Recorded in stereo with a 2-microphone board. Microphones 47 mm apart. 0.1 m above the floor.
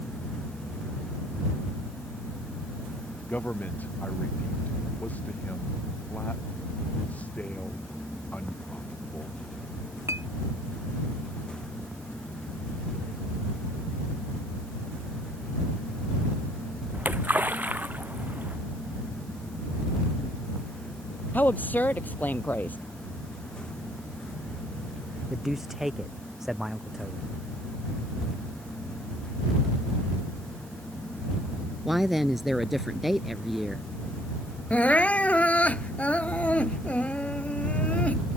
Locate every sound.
3.3 s a man speaking: 40° left (ahead or behind); by 9.4 s 30° left (ahead or behind)
10.1 s a clink: 80° right
16.9 s a splash: 40° right (ahead or behind)
21.3 s a woman speaking: 40° left (ahead or behind)
25.3 s a man speaking: 5° right (ahead or behind)
31.9 s a woman speaking: 5° right (ahead or behind)
34.7 s crying: 30° left (ahead or behind)